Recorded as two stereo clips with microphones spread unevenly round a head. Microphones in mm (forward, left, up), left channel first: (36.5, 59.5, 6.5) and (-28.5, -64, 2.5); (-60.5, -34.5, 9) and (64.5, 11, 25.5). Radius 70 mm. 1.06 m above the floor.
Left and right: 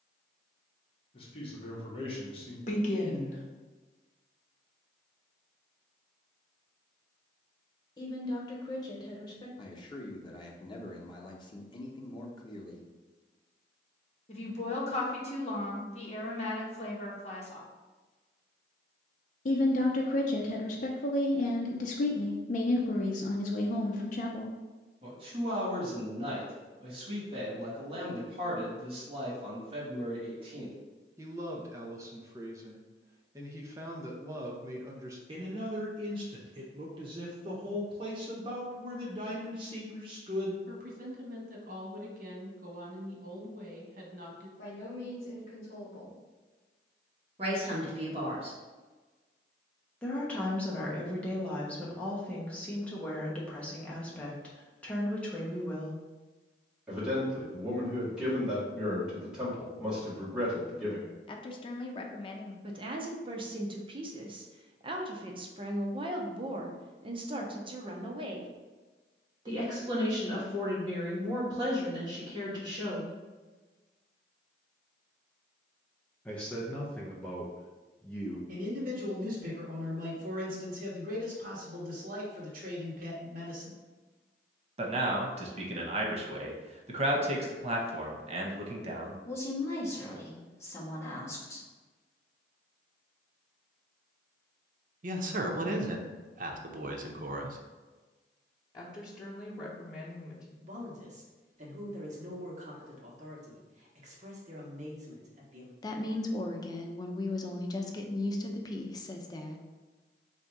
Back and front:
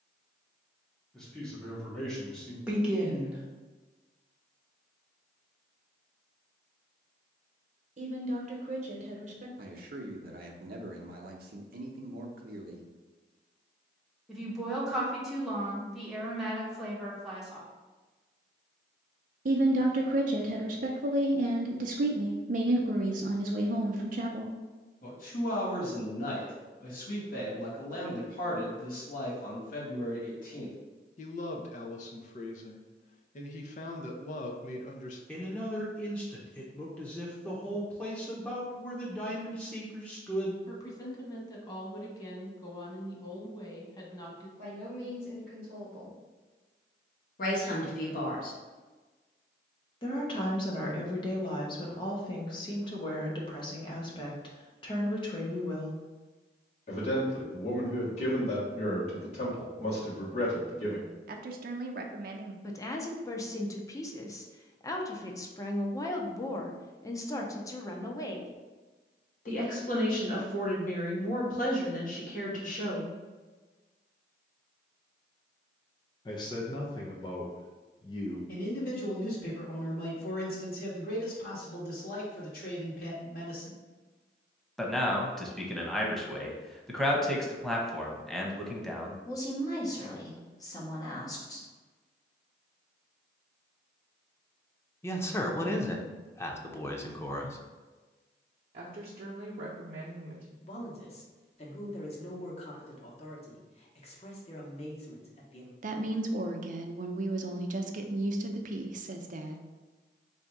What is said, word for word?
This piece of information seems Begin. Even Doctor Critchett had respect. I assure you that I have never in my life seen anything more clearly. If you boil coffee too long, the aromatic flavor flies off. Even Doctor Critchett had respectfully and discreetly made inquiries on his way home from chapel. About two hours in the night, my sweet babe like a lamb departed this life on February eighteenth. he loved Allison Fraser, and he found that love made understanding. In another instant it looked as if the whole place about where the diamond seeker stood. Her presentiment that all would again go on in the old way had not de- By no means inconsolable. Grace hummed a few bars. There are times in our everyday lives when all things seem to wear a depressing aspect, turn which way we will. Evidently, the woman who had given that mirror to the temple must have regretted the giving. After sternly reprimanding, But as it burst into pieces, out of it sprang a wild boar and started to run away. The explanation afforded Mary more pleasure than she cared to show. I said nothing about you. An individual newspaper owner might, for instance, have the greatest possible dislike for the trade in patent medicine. But now, to speak in an Irish way, the crowd takes the platform and, looking down, Was he miserly? Someone asked. Yes, sir, what is it? Asked the boys in chorus. After sternly reprimanding Matilda, Volunteers, than whom there is no more competent authority, expressed their amazement at the. That means war again when we was only just getting used to the peace, says Dad.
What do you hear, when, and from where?
1.1 s a man speaking: 115° left, 1.2 m
2.7 s a woman speaking: 105° left, 1.1 m
8.0 s a woman speaking: 5° left, 1.0 m
9.6 s a man speaking: straight ahead, 0.6 m
14.3 s a woman speaking: 110° left, 1.1 m
19.4 s a woman speaking: 35° left, 0.5 m
25.0 s a man speaking: 170° right, 1.7 m
31.2 s a man speaking: 175° left, 0.7 m
35.3 s a man speaking: 90° right, 0.8 m
40.7 s a woman speaking: 105° right, 1.2 m
44.6 s a woman speaking: 115° left, 1.6 m
47.4 s a woman speaking: 165° right, 1.3 m
50.0 s a woman speaking: 145° left, 1.0 m
56.9 s a man speaking: 160° left, 1.8 m
61.3 s a woman speaking: 5° left, 0.6 m
62.6 s a woman speaking: 125° right, 0.6 m
69.5 s a woman speaking: straight behind, 1.6 m
76.2 s a man speaking: 145° left, 0.6 m
78.5 s a man speaking: 150° right, 1.3 m
84.8 s a man speaking: 75° right, 0.9 m
89.2 s a woman speaking: 135° left, 1.2 m
95.0 s a man speaking: 90° right, 0.6 m
98.7 s a woman speaking: 5° left, 0.8 m
100.6 s a woman speaking: 140° right, 1.3 m
105.8 s a woman speaking: straight ahead, 0.6 m